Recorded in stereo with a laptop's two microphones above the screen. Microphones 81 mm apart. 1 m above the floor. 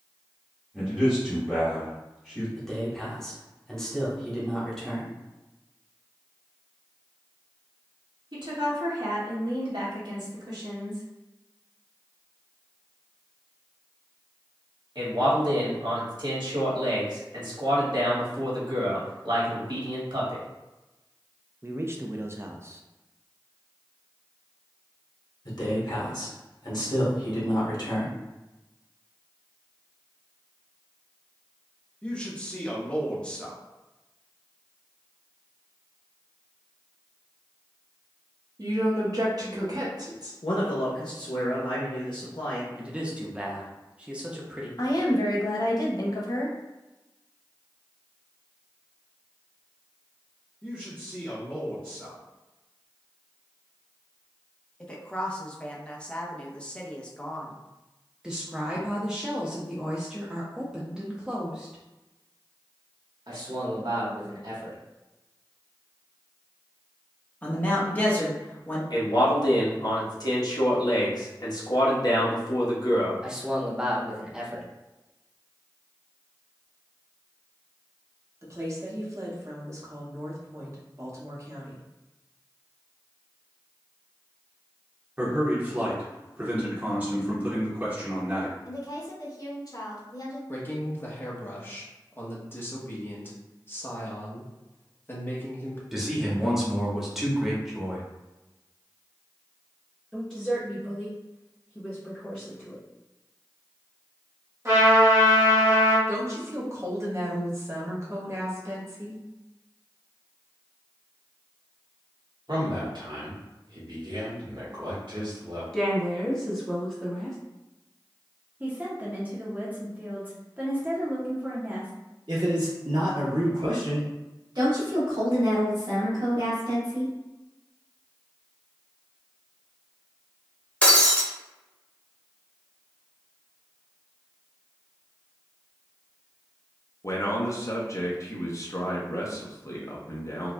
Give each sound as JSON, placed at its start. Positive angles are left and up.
{"t": 0.7, "sound": "a man speaking", "side_deg": 10, "distance_m": 1.4}
{"t": 2.5, "sound": "a man speaking", "side_deg": 5, "distance_m": 1.0}
{"t": 8.3, "sound": "a woman speaking", "side_deg": -70, "distance_m": 1.7}
{"t": 14.9, "sound": "a man speaking", "side_deg": -70, "distance_m": 1.6}
{"t": 21.6, "sound": "a man speaking", "side_deg": -35, "distance_m": 0.6}
{"t": 25.4, "sound": "a man speaking", "side_deg": 60, "distance_m": 1.7}
{"t": 32.0, "sound": "a man speaking", "side_deg": 10, "distance_m": 0.7}
{"t": 38.6, "sound": "a woman speaking", "side_deg": -55, "distance_m": 1.1}
{"t": 40.4, "sound": "a man speaking", "side_deg": 75, "distance_m": 0.8}
{"t": 42.8, "sound": "a man speaking", "side_deg": -15, "distance_m": 0.6}
{"t": 44.8, "sound": "a woman speaking", "side_deg": 50, "distance_m": 0.7}
{"t": 50.6, "sound": "a man speaking", "side_deg": 15, "distance_m": 1.0}
{"t": 54.8, "sound": "a woman speaking", "side_deg": 15, "distance_m": 0.9}
{"t": 58.2, "sound": "a woman speaking", "side_deg": -10, "distance_m": 0.6}
{"t": 63.3, "sound": "a man speaking", "side_deg": -60, "distance_m": 1.5}
{"t": 67.4, "sound": "a man speaking", "side_deg": 20, "distance_m": 1.3}
{"t": 68.9, "sound": "a man speaking", "side_deg": 55, "distance_m": 1.2}
{"t": 73.2, "sound": "a man speaking", "side_deg": -10, "distance_m": 0.6}
{"t": 78.4, "sound": "a woman speaking", "side_deg": -40, "distance_m": 1.0}
{"t": 85.2, "sound": "a man speaking", "side_deg": -20, "distance_m": 0.9}
{"t": 88.7, "sound": "a woman speaking", "side_deg": 50, "distance_m": 1.4}
{"t": 90.5, "sound": "a man speaking", "side_deg": 25, "distance_m": 1.2}
{"t": 95.9, "sound": "a man speaking", "side_deg": -5, "distance_m": 0.9}
{"t": 100.1, "sound": "a woman speaking", "side_deg": 5, "distance_m": 1.1}
{"t": 104.7, "sound": "a trumpet", "side_deg": -35, "distance_m": 1.4}
{"t": 106.1, "sound": "a woman speaking", "side_deg": -35, "distance_m": 1.1}
{"t": 112.5, "sound": "a man speaking", "side_deg": -65, "distance_m": 1.5}
{"t": 115.7, "sound": "a woman speaking", "side_deg": 5, "distance_m": 1.2}
{"t": 118.6, "sound": "a woman speaking", "side_deg": -20, "distance_m": 0.8}
{"t": 122.3, "sound": "a man speaking", "side_deg": -70, "distance_m": 1.8}
{"t": 124.5, "sound": "a woman speaking", "side_deg": -55, "distance_m": 1.5}
{"t": 130.8, "sound": "breaking glass", "side_deg": 20, "distance_m": 0.7}
{"t": 137.0, "sound": "a man speaking", "side_deg": 40, "distance_m": 1.0}